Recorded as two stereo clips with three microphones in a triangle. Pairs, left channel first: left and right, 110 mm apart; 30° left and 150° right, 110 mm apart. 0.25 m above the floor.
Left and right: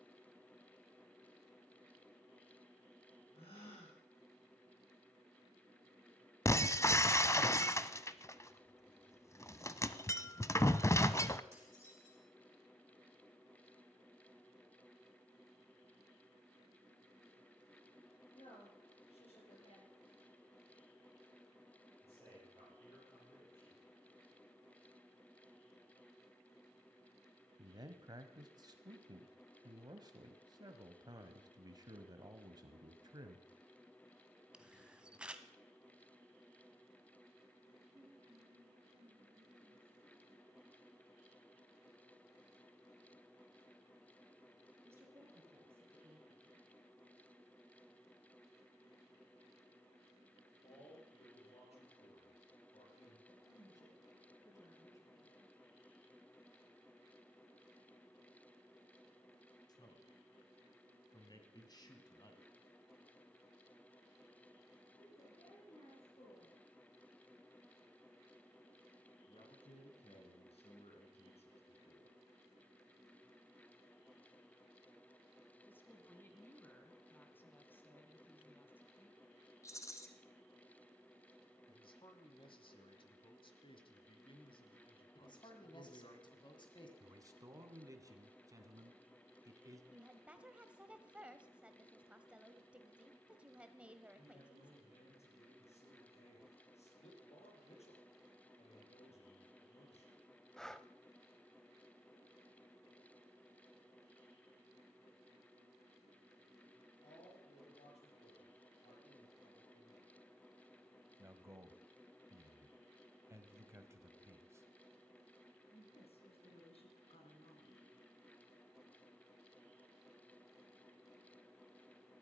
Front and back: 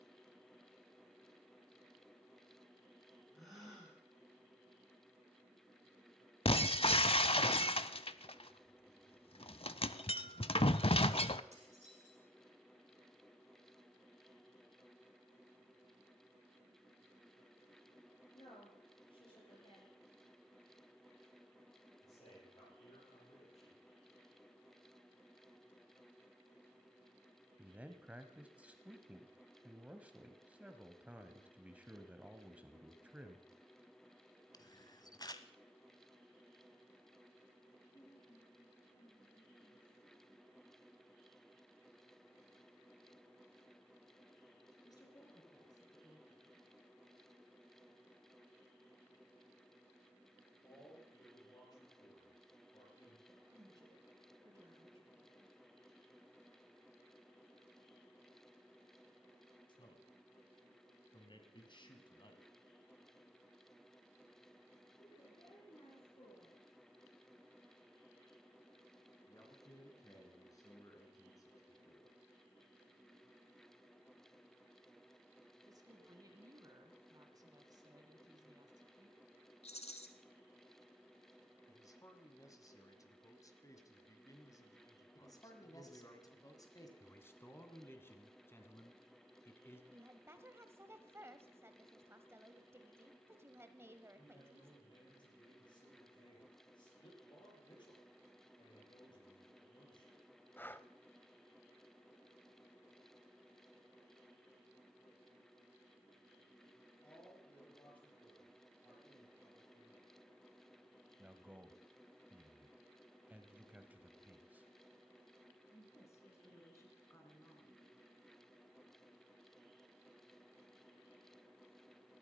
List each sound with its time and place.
3.3 s a gasp: 120° left, 6.5 m
6.5 s breaking glass: 35° left, 0.5 m
11.5 s dishes clattering: 160° right, 6.5 m
18.3 s a woman speaking: 65° left, 6.5 m
22.0 s a man speaking: 25° left, 7.5 m
27.6 s a man speaking: 80° right, 1.1 m
34.5 s a camera shutter: 10° right, 0.9 m
37.9 s a woman speaking: 20° right, 4.5 m
44.8 s a woman speaking: 25° right, 4.5 m
50.6 s a man speaking: 80° left, 6.5 m
53.3 s a woman speaking: 150° left, 6 m
59.7 s a man speaking: 55° left, 2.5 m
65.0 s a woman speaking: 65° left, 5 m
69.3 s a man speaking: 85° left, 3.5 m
75.7 s a woman speaking: 160° left, 2.0 m
79.6 s a rattle: 30° left, 1.3 m
81.7 s a man speaking: 80° left, 1.5 m
85.2 s a man speaking: 70° left, 1.9 m
87.0 s a man speaking: 35° right, 1.9 m
89.9 s a woman speaking: 150° right, 1.0 m
94.2 s a man speaking: 75° left, 6 m
100.6 s breathing: 15° left, 0.5 m
107.0 s a man speaking: 105° left, 7 m
111.2 s a man speaking: 95° right, 1.3 m
115.7 s a woman speaking: 90° left, 3 m